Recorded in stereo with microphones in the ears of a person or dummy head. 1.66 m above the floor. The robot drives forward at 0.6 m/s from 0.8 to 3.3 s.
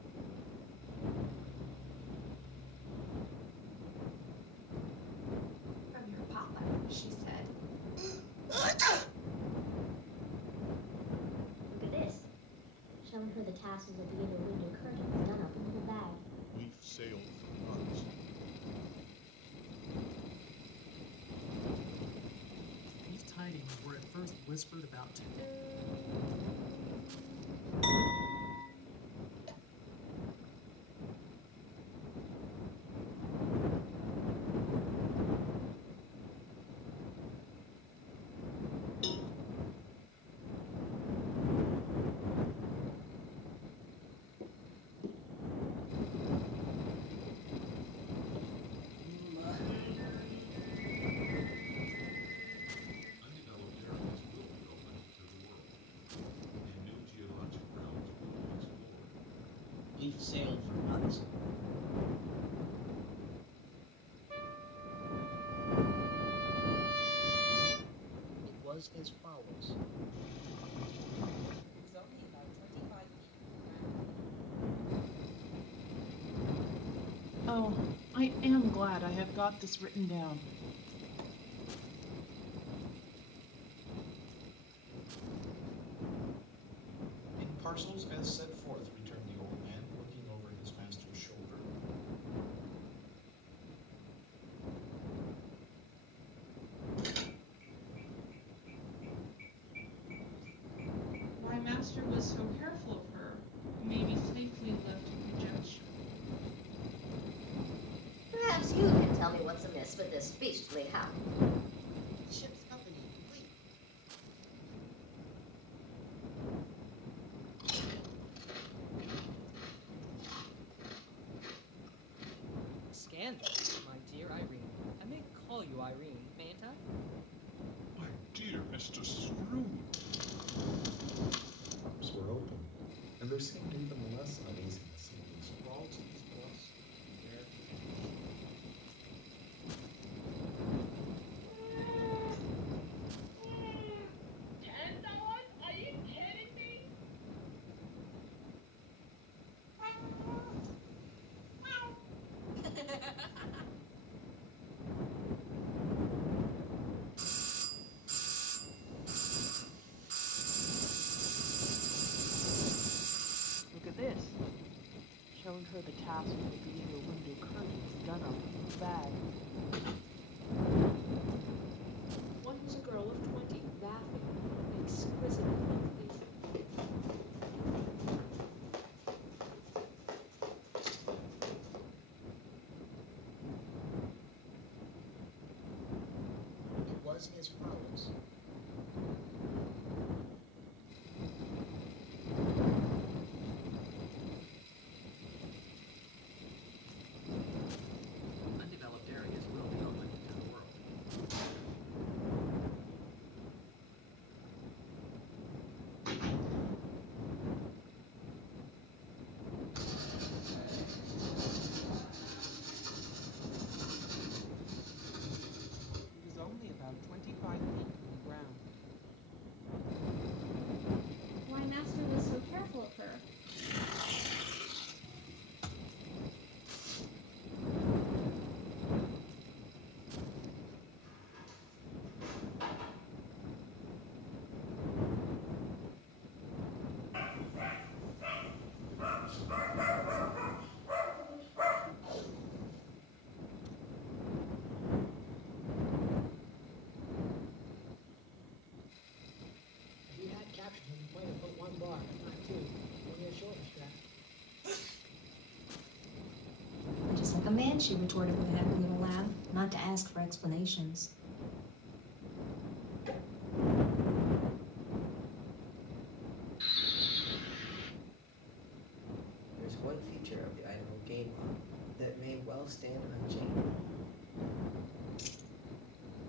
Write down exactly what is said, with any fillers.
From your papa, she said. Look at this. Showing her the tassels of the inner window curtains done up in little bag. We've sailed for months. These tidings were at first whispered about to me. We've sailed for months. It was as follows. It's only about twenty-five feet from the ground. Oh, I am glad I have got this written down. In parcels as set forth, returned the old man, looking over his master's shoulder. My master was so careful of her, may be safely left to conjecture. Perhaps you can tell me what's amiss with this beastly hound. The ship's company, please. Scandal, my dear Irene. I may call you Irene, mayn't I? My dear Mister Scrooge. The doors were open, and there seemed even less uneasiness among the Ralston's plus fair Ten dollars? Are you kidding me? Look at this. Showing her the tassels of the inner window curtains done up in the bag. One was a girl of twenty, laughing, exquisitely lovely. It was as follows. Undeveloped areas will be open to the world. It is only about twenty-five feet from the ground. Why master was so careful of her. If you had captured him, you might have put one bar, if not two, on your shoulder strap. Just like a man, she retorted with a happy little laugh, not to ask for explanations. There's one feature of the Idaho game law that may well stand unchanged.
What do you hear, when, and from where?
5.9 s a woman speaking: 80° right, 5.5 m
8.0 s a sneeze: 55° right (ahead or behind), 1.3 m
11.7 s a woman speaking: 65° right (ahead or behind), 1.4 m
16.5 s a man speaking: 75° left (ahead or behind), 0.7 m
23.1 s a man speaking: 65° left (ahead or behind), 1.4 m
25.4 s a guitar: 75° right (ahead or behind), 6 m
27.8 s a clink: 35° right (ahead or behind), 2.5 m
29.5 s dripping: 25° right (ahead or behind), 0.6 m
39.0 s a cowbell: 35° left (ahead or behind), 1.5 m
44.4 s footsteps: 50° right (ahead or behind), 5 m; by 48.6 s 55° right (ahead or behind), 3 m
49.0 s singing: 50° right (ahead or behind), 6 m
53.2 s a man speaking: 65° right (ahead or behind), 5 m
60.0 s a man speaking: 70° right (ahead or behind), 5.5 m
64.3 s a trumpet: 25° right (ahead or behind), 2 m
68.5 s a man speaking: 30° right (ahead or behind), 0.8 m
70.1 s boiling: 30° left (ahead or behind), 1.3 m
71.7 s a woman speaking: 60° right (ahead or behind), 5 m
77.5 s a woman speaking: 5° left (ahead or behind), 1.0 m
81.2 s a splash: 55° right (ahead or behind), 2.5 m
87.4 s a man speaking: 40° right (ahead or behind), 4.5 m
97.0 s an alarm: 60° right (ahead or behind), 7 m
101.4 s a woman speaking: 65° right (ahead or behind), 5.5 m
108.3 s a woman speaking: 55° right (ahead or behind), 4 m
112.3 s a man speaking: 65° right (ahead or behind), 3.5 m
117.6 s chewing: 45° right (ahead or behind), 4 m
122.9 s a man speaking: 35° right (ahead or behind), 0.7 m
128.0 s a man speaking: 55° right (ahead or behind), 2 m
129.9 s frying: 15° left (ahead or behind), 1.4 m
131.8 s a man speaking: 50° right (ahead or behind), 3.5 m
135.6 s a man speaking: 50° right (ahead or behind), 2.5 m
141.3 s a cat meowing: 55° right (ahead or behind), 7 m
144.6 s a shout: 85° right, 6.5 m
149.8 s a cat meowing: 80° right, 6 m
152.6 s laughter: 70° right (ahead or behind), 2.5 m
157.2 s a doorbell: 45° right (ahead or behind), 0.7 m
163.7 s a woman speaking: 5° right (ahead or behind), 0.7 m
169.7 s a thud: 20° right (ahead or behind), 1.1 m
172.4 s a woman speaking: 75° right (ahead or behind), 5 m
176.1 s running footsteps: 70° right (ahead or behind), 6 m; by 181.8 s 55° right (ahead or behind), 4 m
180.8 s crushing: 20° right (ahead or behind), 0.8 m
186.9 s a man speaking: 50° right (ahead or behind), 4 m
198.6 s a man speaking: 80° right, 3 m
201.3 s a gunshot: 75° right (ahead or behind), 5.5 m
206.1 s a thud: 50° right (ahead or behind), 6.5 m
209.7 s writing: 80° right, 5.5 m
216.1 s a woman speaking: 15° left (ahead or behind), 1.1 m
221.5 s a woman speaking: 45° right (ahead or behind), 1.1 m
223.5 s tearing paper: 20° right (ahead or behind), 1.7 m
225.0 s a drawer: 20° right (ahead or behind), 0.7 m
226.7 s tearing paper: 50° right (ahead or behind), 2 m
231.0 s a drawer: 60° right (ahead or behind), 2.0 m
237.1 s a dog barking: 20° right (ahead or behind), 3 m
242.0 s tape being pulled: 40° right (ahead or behind), 4 m
250.1 s a man speaking: 25° right (ahead or behind), 4 m
254.6 s a sneeze: 55° right (ahead or behind), 0.6 m
257.1 s a woman speaking: 85° right, 4 m
263.1 s tapping: 65° right (ahead or behind), 7 m
266.6 s a bird: 30° right (ahead or behind), 1.7 m
269.6 s a man speaking: 55° right (ahead or behind), 4 m
275.2 s a dropped coin: 5° right (ahead or behind), 2.5 m